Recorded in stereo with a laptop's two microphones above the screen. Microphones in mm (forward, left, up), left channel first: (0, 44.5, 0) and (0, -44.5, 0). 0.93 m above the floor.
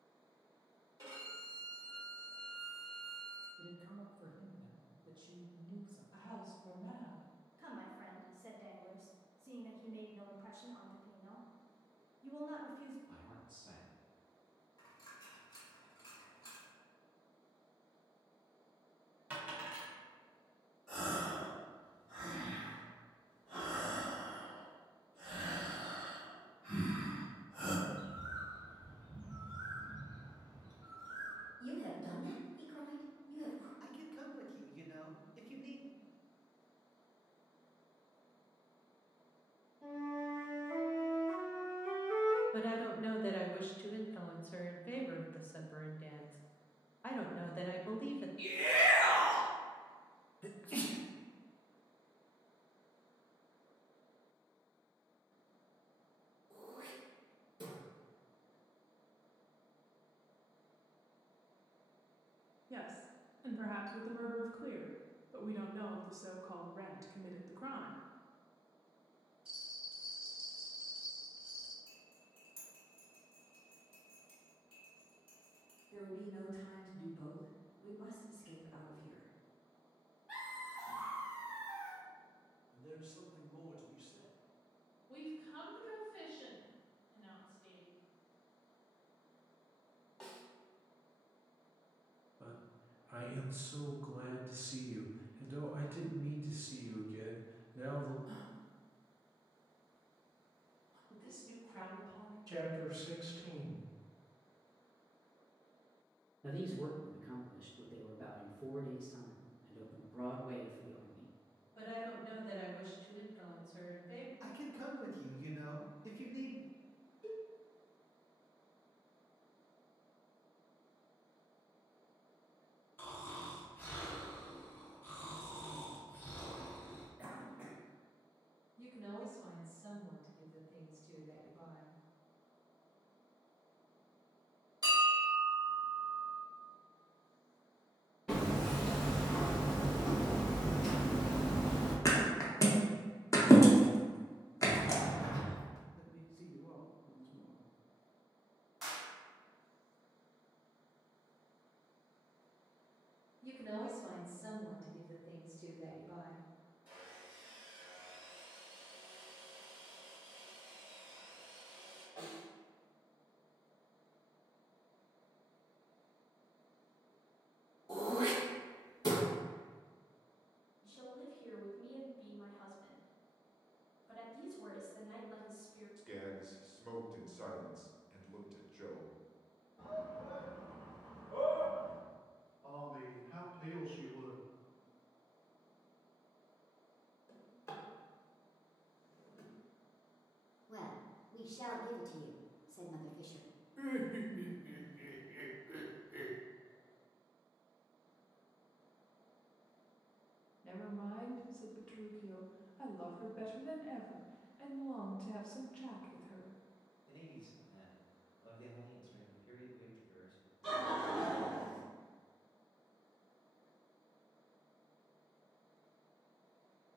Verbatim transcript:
It had come up for him now that she knew something. A house for man. Come, my friend, said Danglars, seeing that he made no impression on Peppino. You will not refuse. My heart sank. You have done that? He cried. You have cried. I can come with you, you know, if you need. But I don't know that I wish to influence her in favor of the sunburn dance. I don't know that I believe it. Yeah! Yes, and perhaps with the murder of Clear, but we don't know if the so-called Rent committed the crime. There will be no time to do both. We must escape out of here. And there's something more to be said. We've come to go fishing, announced Davy. But I am so glad to see you. And though I didn't mean to see you again, now the... This new crown upon Chapter sixteen. Now these workmen accomplished what they were about in four days' time and opened a broad way for the army. But I don't know that I wish to influence her in favor. I can come with you, you know, if you need. You can always find someone to give the things to that you buy. You can always find someone to give the things to that you buy. You shall live here with me and be my husband. But at these words, the knight let his spirit... Skaggs smoked in silence and looked at Joe. Army, how pale she looked. Well, we shall give it to you, said Mother Fisher. Never mind, said Petruchio. I love her better than ever, and long to have some chat with her. Ladies and men of the Alliance during the period we traversed.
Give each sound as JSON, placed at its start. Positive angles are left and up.
{"t": 1.0, "sound": "a violin", "side_deg": -45, "distance_m": 1.5}
{"t": 3.6, "sound": "a man speaking", "side_deg": -60, "distance_m": 0.6}
{"t": 6.1, "sound": "a woman speaking", "side_deg": 40, "distance_m": 1.0}
{"t": 7.6, "sound": "a woman speaking", "side_deg": -30, "distance_m": 0.7}
{"t": 13.1, "sound": "a man speaking", "side_deg": -60, "distance_m": 1.5}
{"t": 14.8, "sound": "a dropped coin", "side_deg": 50, "distance_m": 1.1}
{"t": 19.3, "sound": "a dropped coin", "side_deg": -20, "distance_m": 0.7}
{"t": 20.9, "sound": "a gasp", "side_deg": 5, "distance_m": 1.6}
{"t": 27.9, "sound": "a bird", "side_deg": -50, "distance_m": 0.6}
{"t": 31.6, "sound": "a woman speaking", "side_deg": -55, "distance_m": 1.6}
{"t": 33.8, "sound": "a man speaking", "side_deg": -5, "distance_m": 0.7}
{"t": 39.8, "sound": "a flute", "side_deg": -15, "distance_m": 1.1}
{"t": 42.5, "sound": "a woman speaking", "side_deg": 20, "distance_m": 0.6}
{"t": 48.4, "sound": "a shout", "side_deg": 10, "distance_m": 1.3}
{"t": 50.4, "sound": "a sneeze", "side_deg": 15, "distance_m": 0.6}
{"t": 56.5, "sound": "throat clearing", "side_deg": -60, "distance_m": 1.0}
{"t": 62.7, "sound": "a woman speaking", "side_deg": -40, "distance_m": 0.5}
{"t": 69.5, "sound": "a bell", "side_deg": -10, "distance_m": 0.8}
{"t": 71.9, "sound": "cutlery clinking", "side_deg": -75, "distance_m": 1.3}
{"t": 75.9, "sound": "a woman speaking", "side_deg": 5, "distance_m": 1.0}
{"t": 80.3, "sound": "laughter", "side_deg": -10, "distance_m": 1.7}
{"t": 82.7, "sound": "a man speaking", "side_deg": -10, "distance_m": 0.8}
{"t": 85.1, "sound": "a woman speaking", "side_deg": 15, "distance_m": 1.0}
{"t": 90.2, "sound": "a snare drum", "side_deg": 5, "distance_m": 0.7}
{"t": 92.4, "sound": "a man speaking", "side_deg": -25, "distance_m": 0.5}
{"t": 98.3, "sound": "a gasp", "side_deg": -60, "distance_m": 0.6}
{"t": 101.1, "sound": "a woman speaking", "side_deg": 10, "distance_m": 1.1}
{"t": 102.5, "sound": "a man speaking", "side_deg": -45, "distance_m": 0.9}
{"t": 106.4, "sound": "a man speaking", "side_deg": -15, "distance_m": 1.0}
{"t": 111.8, "sound": "a woman speaking", "side_deg": 30, "distance_m": 1.4}
{"t": 114.4, "sound": "a man speaking", "side_deg": -35, "distance_m": 0.7}
{"t": 117.2, "sound": "a cowbell", "side_deg": -65, "distance_m": 1.3}
{"t": 123.0, "sound": "snoring", "side_deg": 20, "distance_m": 0.6}
{"t": 127.2, "sound": "a cough", "side_deg": -20, "distance_m": 0.7}
{"t": 128.8, "sound": "a woman speaking", "side_deg": -25, "distance_m": 1.1}
{"t": 134.8, "sound": "a bell", "side_deg": -50, "distance_m": 1.0}
{"t": 138.3, "sound": "hammering", "side_deg": 5, "distance_m": 0.6}
{"t": 142.1, "sound": "a thud", "side_deg": 40, "distance_m": 0.5}
{"t": 144.6, "sound": "a sliding door", "side_deg": 35, "distance_m": 0.7}
{"t": 145.9, "sound": "a man speaking", "side_deg": 10, "distance_m": 0.5}
{"t": 148.8, "sound": "a clap", "side_deg": 0, "distance_m": 1.3}
{"t": 153.4, "sound": "a woman speaking", "side_deg": -35, "distance_m": 0.7}
{"t": 156.8, "sound": "sawing", "side_deg": -15, "distance_m": 1.3}
{"t": 162.2, "sound": "a snare drum", "side_deg": -55, "distance_m": 1.7}
{"t": 167.9, "sound": "throat clearing", "side_deg": 45, "distance_m": 1.2}
{"t": 170.8, "sound": "a woman speaking", "side_deg": 0, "distance_m": 1.4}
{"t": 176.0, "sound": "a man speaking", "side_deg": -10, "distance_m": 0.7}
{"t": 179.8, "sound": "a shout", "side_deg": 10, "distance_m": 1.6}
{"t": 182.6, "sound": "a man speaking", "side_deg": 5, "distance_m": 1.5}
{"t": 187.3, "sound": "a drawer", "side_deg": 30, "distance_m": 0.7}
{"t": 190.7, "sound": "a woman speaking", "side_deg": 40, "distance_m": 0.6}
{"t": 193.8, "sound": "laughter", "side_deg": -20, "distance_m": 0.8}
{"t": 200.6, "sound": "a woman speaking", "side_deg": 10, "distance_m": 0.6}
{"t": 207.1, "sound": "a man speaking", "side_deg": 55, "distance_m": 0.9}
{"t": 210.6, "sound": "laughter", "side_deg": 0, "distance_m": 2.0}